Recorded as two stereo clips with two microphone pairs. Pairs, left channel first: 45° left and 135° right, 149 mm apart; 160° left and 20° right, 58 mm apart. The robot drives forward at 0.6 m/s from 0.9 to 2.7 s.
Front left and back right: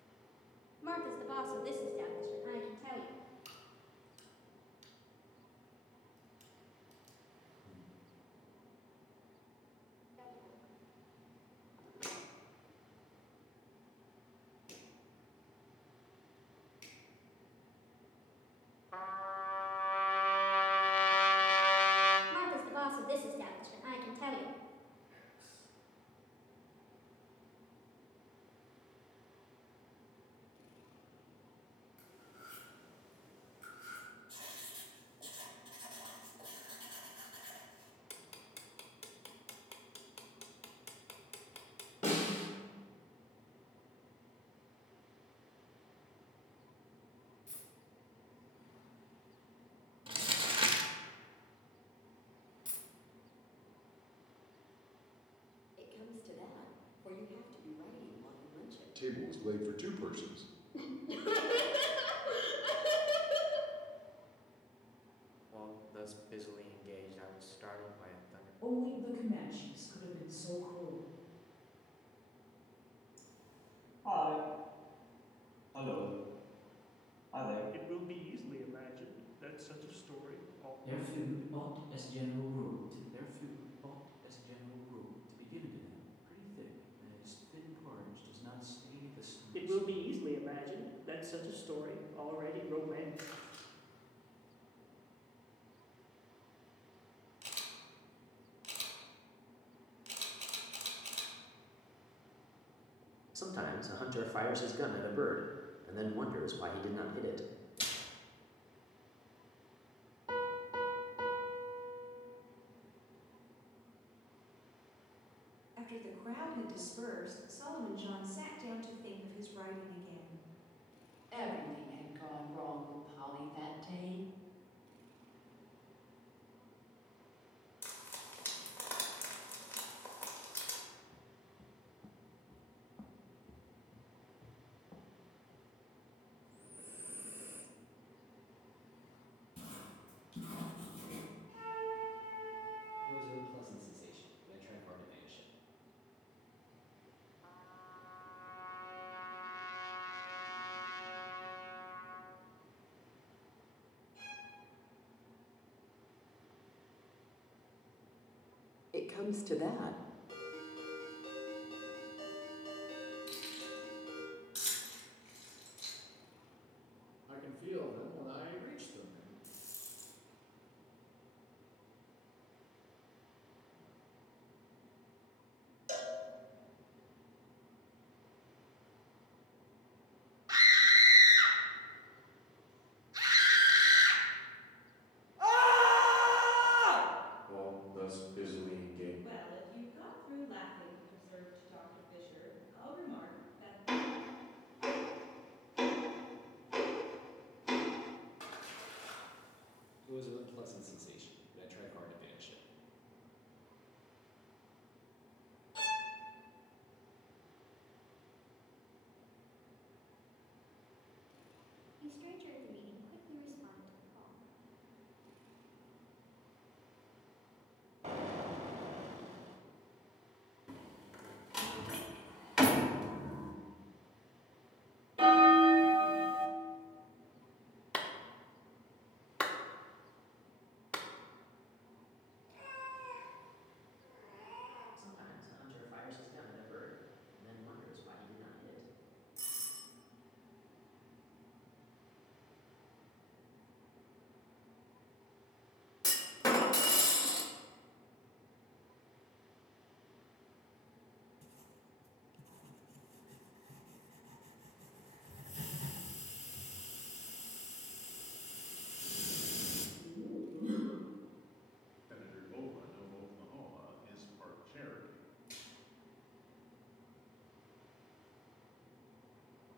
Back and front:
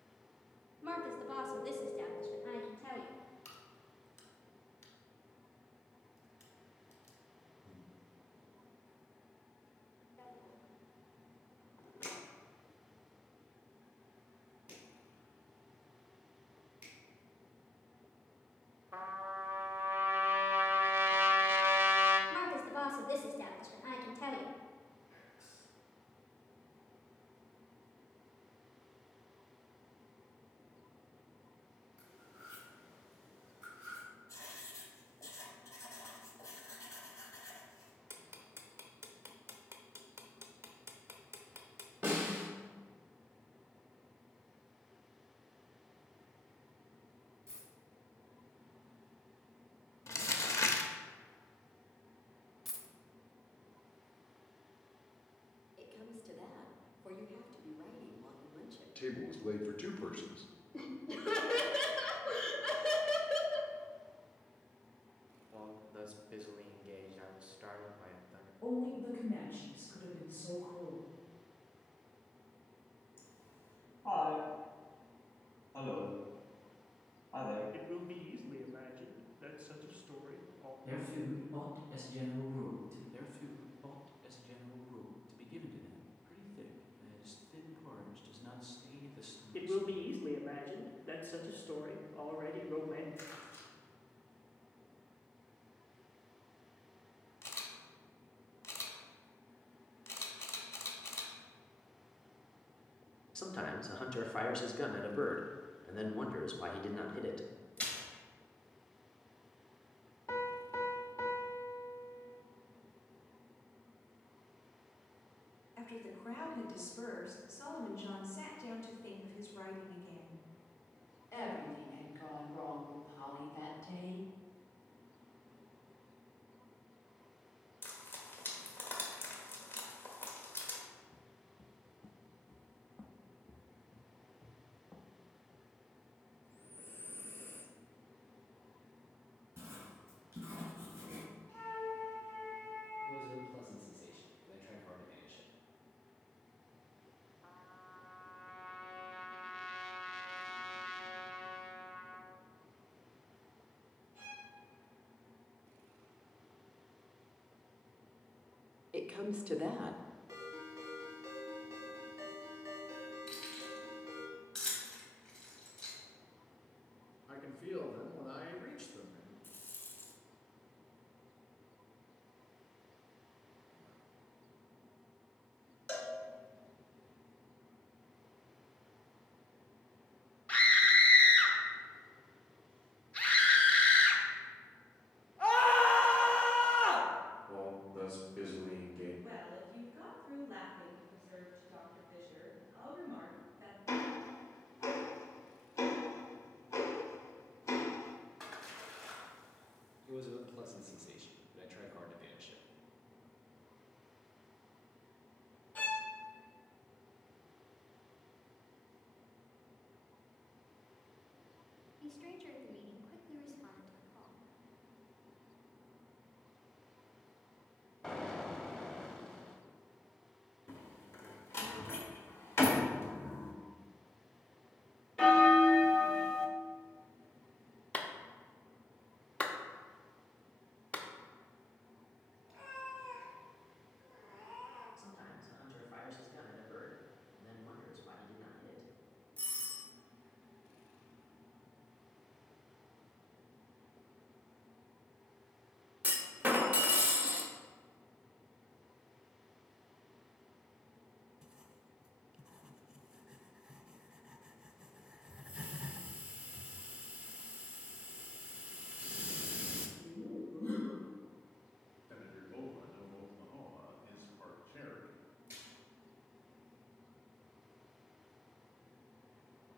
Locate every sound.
0.8 s a woman speaking: straight ahead, 0.9 m; by 3.2 s straight behind, 1.0 m
3.5 s a crack: 165° right, 1.6 m
7.6 s breathing: 35° left, 1.3 m
10.2 s a drawer: 125° left, 0.8 m
12.0 s a finger snap: 40° left, 2.5 m
18.9 s a trumpet: 25° right, 0.7 m
22.3 s a woman speaking: 150° left, 1.4 m
25.1 s whispering: 150° left, 3 m
32.0 s cutlery clinking: 50° left, 3 m
34.3 s writing: 170° left, 1.3 m
38.1 s ticking: 10° left, 0.8 m
42.0 s a snare drum: 30° left, 1.8 m
47.5 s a dropped coin: 15° left, 3 m
50.1 s crumpling: 175° left, 0.7 m
52.6 s a dropped coin: 65° left, 0.8 m
55.8 s a woman speaking: 75° left, 1.5 m
59.0 s a man speaking: 155° right, 0.9 m
60.7 s laughter: 85° left, 1.0 m
65.5 s a man speaking: 30° right, 0.7 m
68.6 s a woman speaking: 105° left, 1.8 m
73.2 s laughter: 120° left, 2.5 m
77.7 s a man speaking: 45° right, 0.8 m
80.8 s a man speaking: 20° left, 3 m
83.1 s a man speaking: 130° right, 0.9 m
89.5 s a man speaking: 175° left, 1.1 m
93.2 s crumpling: 125° left, 2 m
97.4 s a camera shutter: 165° right, 1.0 m
103.3 s a man speaking: 150° right, 0.8 m
107.8 s a splash: 95° left, 1.1 m
110.3 s a piano: 170° left, 0.7 m
115.8 s a woman speaking: 165° left, 2 m
121.3 s a woman speaking: 135° left, 2.5 m
127.8 s frying: 120° left, 1.3 m
130.9 s footsteps: 175° left, 1.1 m; by 135.8 s 75° left, 2.5 m
136.4 s breathing: 155° left, 0.6 m
139.6 s writing: 20° left, 3 m
141.5 s a flute: 165° right, 2.5 m
143.1 s a man speaking: 140° right, 2 m
147.4 s a trumpet: 85° left, 0.5 m
154.2 s a violin: 45° left, 3 m
158.9 s a woman speaking: 15° left, 0.7 m
160.3 s a ringtone: 5° left, 1.4 m
163.3 s keys jangling: 80° left, 1.9 m
167.3 s a man speaking: 130° right, 1.4 m
169.4 s a rattle: 110° left, 0.8 m
175.9 s a cowbell: 145° right, 1.1 m
180.5 s a scream: 165° right, 0.9 m
187.5 s a man speaking: 60° left, 1.9 m
189.2 s a woman speaking: 20° left, 2 m
193.9 s ticking: 135° left, 0.5 m
198.4 s a splash: 75° left, 1.9 m
200.1 s a man speaking: 50° left, 1.3 m
205.8 s a violin: 100° left, 0.7 m
212.0 s a woman speaking: 120° right, 1.0 m
218.0 s an explosion: 130° right, 0.9 m
220.7 s a door slam: 140° left, 1.4 m
225.2 s a bell: 135° right, 0.7 m
227.9 s a clap: 120° left, 0.7 m
232.5 s a cat meowing: 60° left, 3 m
235.0 s a man speaking: 175° left, 2.5 m
239.4 s a doorbell: 105° left, 1.8 m
246.0 s a clunk: 10° left, 0.8 m
251.4 s writing: 95° right, 0.6 m
255.3 s a hiss: 40° left, 0.7 m
260.0 s laughter: 160° right, 2 m
262.1 s a man speaking: 130° left, 1.7 m
265.5 s a splash: 35° left, 2.5 m